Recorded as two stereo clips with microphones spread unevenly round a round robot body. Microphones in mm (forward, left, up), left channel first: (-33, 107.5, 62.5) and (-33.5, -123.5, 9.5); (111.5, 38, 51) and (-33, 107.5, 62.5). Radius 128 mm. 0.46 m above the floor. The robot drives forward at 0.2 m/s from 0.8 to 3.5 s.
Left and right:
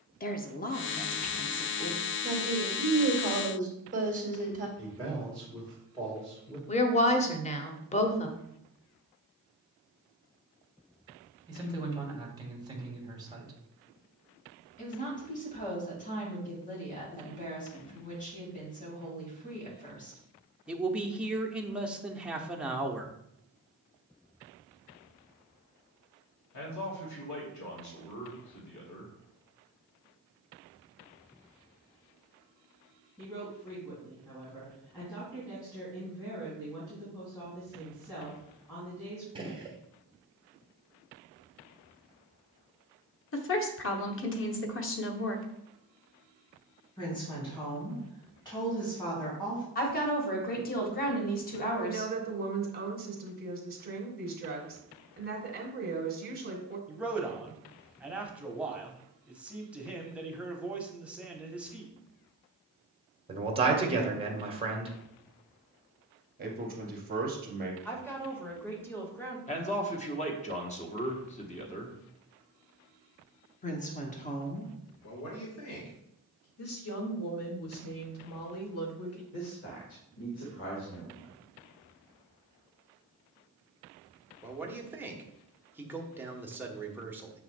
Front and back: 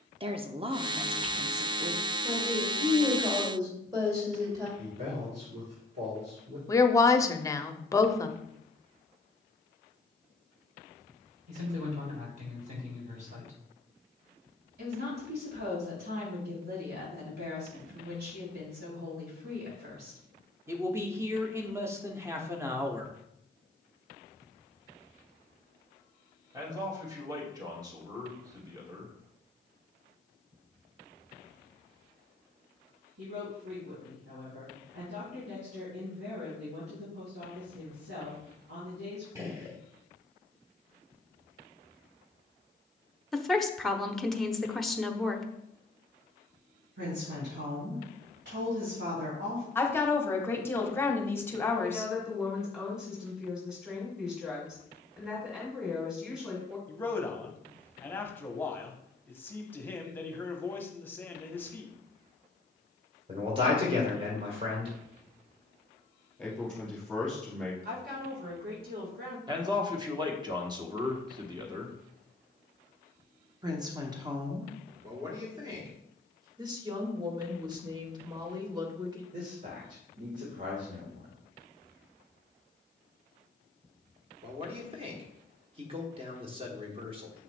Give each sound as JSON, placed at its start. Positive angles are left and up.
{"t": 0.2, "sound": "a woman speaking", "azimuth_deg": 130, "distance_m": 0.8}
{"t": 2.2, "sound": "a woman speaking", "azimuth_deg": -130, "distance_m": 2.5}
{"t": 4.8, "sound": "a man speaking", "azimuth_deg": -175, "distance_m": 3.0}
{"t": 6.7, "sound": "a woman speaking", "azimuth_deg": 25, "distance_m": 0.8}
{"t": 11.5, "sound": "a man speaking", "azimuth_deg": -155, "distance_m": 2.0}
{"t": 14.8, "sound": "a woman speaking", "azimuth_deg": 150, "distance_m": 3.5}
{"t": 20.7, "sound": "a man speaking", "azimuth_deg": -140, "distance_m": 0.8}
{"t": 26.5, "sound": "a man speaking", "azimuth_deg": 90, "distance_m": 2.5}
{"t": 33.2, "sound": "a woman speaking", "azimuth_deg": 170, "distance_m": 3.5}
{"t": 39.4, "sound": "a gunshot", "azimuth_deg": -135, "distance_m": 1.3}
{"t": 43.3, "sound": "a woman speaking", "azimuth_deg": 60, "distance_m": 1.1}
{"t": 47.0, "sound": "a woman speaking", "azimuth_deg": 165, "distance_m": 3.5}
{"t": 49.8, "sound": "a woman speaking", "azimuth_deg": 40, "distance_m": 1.3}
{"t": 51.8, "sound": "a woman speaking", "azimuth_deg": -115, "distance_m": 2.0}
{"t": 56.9, "sound": "a man speaking", "azimuth_deg": -60, "distance_m": 1.0}
{"t": 63.3, "sound": "a man speaking", "azimuth_deg": -145, "distance_m": 1.7}
{"t": 66.4, "sound": "a man speaking", "azimuth_deg": -105, "distance_m": 2.0}
{"t": 67.8, "sound": "a woman speaking", "azimuth_deg": 175, "distance_m": 1.9}
{"t": 69.5, "sound": "a man speaking", "azimuth_deg": 135, "distance_m": 1.2}
{"t": 73.6, "sound": "a woman speaking", "azimuth_deg": 125, "distance_m": 0.9}
{"t": 75.0, "sound": "a man speaking", "azimuth_deg": 90, "distance_m": 1.6}
{"t": 76.6, "sound": "a woman speaking", "azimuth_deg": 90, "distance_m": 1.9}
{"t": 79.3, "sound": "a man speaking", "azimuth_deg": 125, "distance_m": 1.8}
{"t": 84.4, "sound": "a man speaking", "azimuth_deg": -155, "distance_m": 1.2}